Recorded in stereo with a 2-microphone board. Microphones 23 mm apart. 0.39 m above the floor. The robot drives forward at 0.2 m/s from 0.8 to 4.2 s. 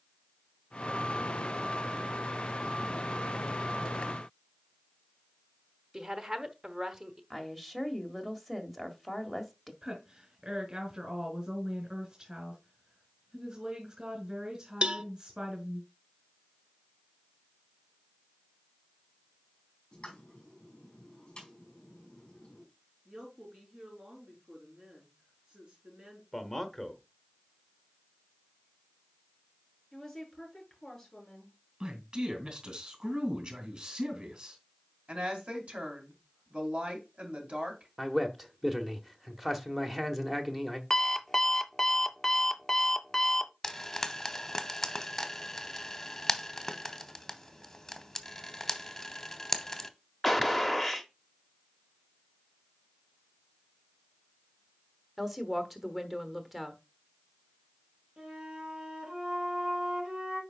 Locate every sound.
5.9 s a woman speaking: 30° right (ahead or behind), 1.1 m
7.3 s a woman speaking: 5° right (ahead or behind), 1.7 m
9.8 s a woman speaking: 35° right (ahead or behind), 2.5 m
14.8 s a cowbell: 50° right (ahead or behind), 0.6 m
19.9 s a pop: 35° left (ahead or behind), 4 m
23.1 s a woman speaking: 40° right (ahead or behind), 4 m
26.3 s a man speaking: 10° left (ahead or behind), 1.1 m
29.9 s a woman speaking: 10° left (ahead or behind), 5 m
31.8 s a man speaking: 50° right (ahead or behind), 3.5 m
35.1 s a woman speaking: 65° right (ahead or behind), 3 m
38.0 s a man speaking: 10° right (ahead or behind), 1.3 m
40.9 s an alarm clock: 15° left (ahead or behind), 0.5 m
43.6 s frying: 15° left (ahead or behind), 0.9 m
50.2 s a gunshot: 5° left (ahead or behind), 0.9 m
55.2 s a woman speaking: 5° right (ahead or behind), 1.2 m
58.2 s a flute: 50° right (ahead or behind), 4 m